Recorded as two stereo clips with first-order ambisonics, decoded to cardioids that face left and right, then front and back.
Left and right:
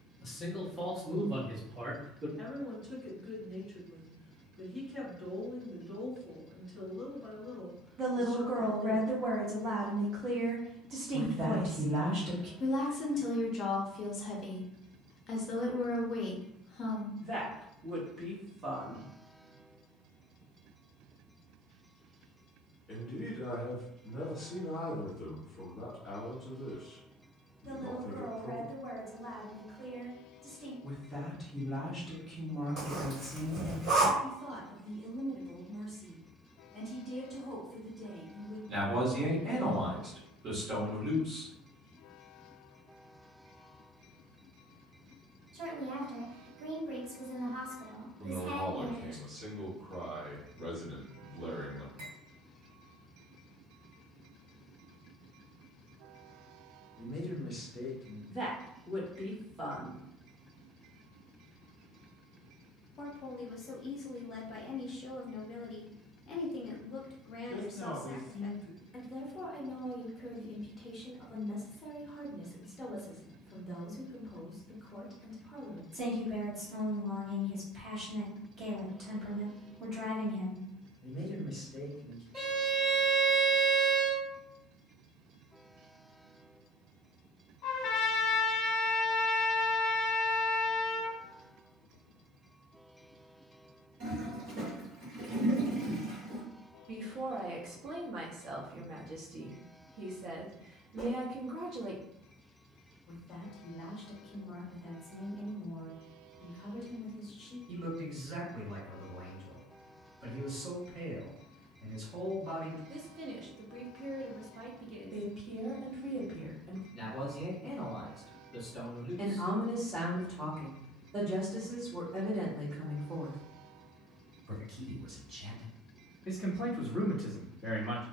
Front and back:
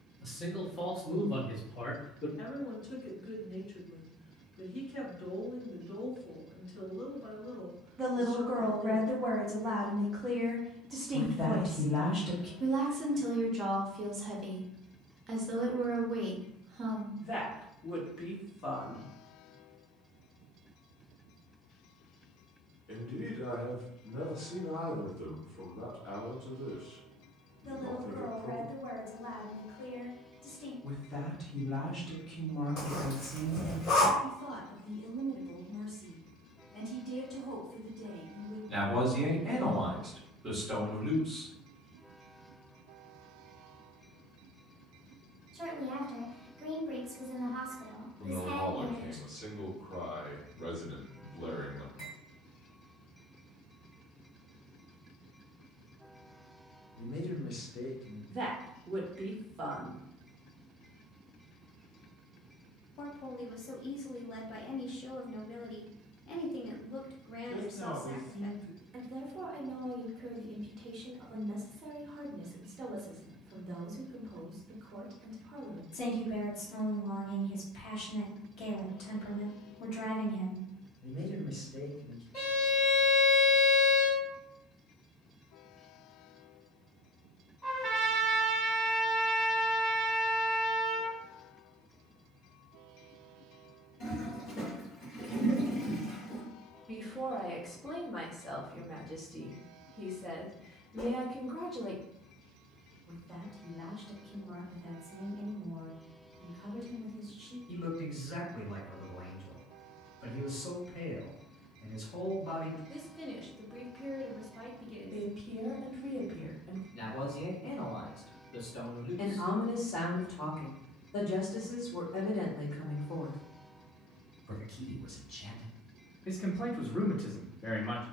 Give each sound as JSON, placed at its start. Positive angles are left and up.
{"t": 0.2, "sound": "a man speaking", "azimuth_deg": 90, "distance_m": 0.7}
{"t": 2.4, "sound": "a woman speaking", "azimuth_deg": 0, "distance_m": 1.6}
{"t": 8.0, "sound": "a woman speaking", "azimuth_deg": -120, "distance_m": 0.5}
{"t": 11.1, "sound": "a woman speaking", "azimuth_deg": -80, "distance_m": 1.2}
{"t": 12.6, "sound": "a woman speaking", "azimuth_deg": 135, "distance_m": 0.6}
{"t": 17.2, "sound": "a woman speaking", "azimuth_deg": -30, "distance_m": 1.1}
{"t": 22.9, "sound": "a man speaking", "azimuth_deg": 20, "distance_m": 1.4}
{"t": 27.6, "sound": "a woman speaking", "azimuth_deg": -10, "distance_m": 1.5}
{"t": 30.8, "sound": "a woman speaking", "azimuth_deg": -5, "distance_m": 0.8}
{"t": 32.8, "sound": "a zipper", "azimuth_deg": -45, "distance_m": 1.5}
{"t": 34.2, "sound": "a woman speaking", "azimuth_deg": -5, "distance_m": 1.2}
{"t": 38.7, "sound": "a man speaking", "azimuth_deg": -105, "distance_m": 1.0}
{"t": 45.5, "sound": "a woman speaking", "azimuth_deg": -110, "distance_m": 1.2}
{"t": 48.2, "sound": "a man speaking", "azimuth_deg": -45, "distance_m": 1.1}
{"t": 52.0, "sound": "cutlery clinking", "azimuth_deg": -80, "distance_m": 1.2}
{"t": 57.0, "sound": "a man speaking", "azimuth_deg": 30, "distance_m": 0.6}
{"t": 58.3, "sound": "a woman speaking", "azimuth_deg": -150, "distance_m": 0.9}
{"t": 63.0, "sound": "a woman speaking", "azimuth_deg": 35, "distance_m": 0.7}
{"t": 67.5, "sound": "a man speaking", "azimuth_deg": -25, "distance_m": 1.2}
{"t": 68.9, "sound": "a woman speaking", "azimuth_deg": 150, "distance_m": 0.6}
{"t": 75.9, "sound": "a woman speaking", "azimuth_deg": -30, "distance_m": 1.0}
{"t": 81.0, "sound": "a man speaking", "azimuth_deg": 45, "distance_m": 0.7}
{"t": 82.3, "sound": "a violin", "azimuth_deg": -35, "distance_m": 1.6}
{"t": 87.6, "sound": "a trumpet", "azimuth_deg": 95, "distance_m": 0.8}
{"t": 94.0, "sound": "a toilet flushing", "azimuth_deg": -45, "distance_m": 1.3}
{"t": 96.9, "sound": "a woman speaking", "azimuth_deg": -70, "distance_m": 0.8}
{"t": 101.0, "sound": "a whoosh", "azimuth_deg": 0, "distance_m": 0.9}
{"t": 103.1, "sound": "a woman speaking", "azimuth_deg": 115, "distance_m": 0.8}
{"t": 107.7, "sound": "a man speaking", "azimuth_deg": -50, "distance_m": 1.9}
{"t": 112.9, "sound": "a woman speaking", "azimuth_deg": -85, "distance_m": 0.6}
{"t": 115.1, "sound": "a woman speaking", "azimuth_deg": -95, "distance_m": 0.9}
{"t": 116.9, "sound": "a man speaking", "azimuth_deg": 10, "distance_m": 1.3}
{"t": 119.2, "sound": "a woman speaking", "azimuth_deg": -35, "distance_m": 1.5}
{"t": 124.5, "sound": "a man speaking", "azimuth_deg": -50, "distance_m": 2.0}
{"t": 126.2, "sound": "a man speaking", "azimuth_deg": 10, "distance_m": 1.5}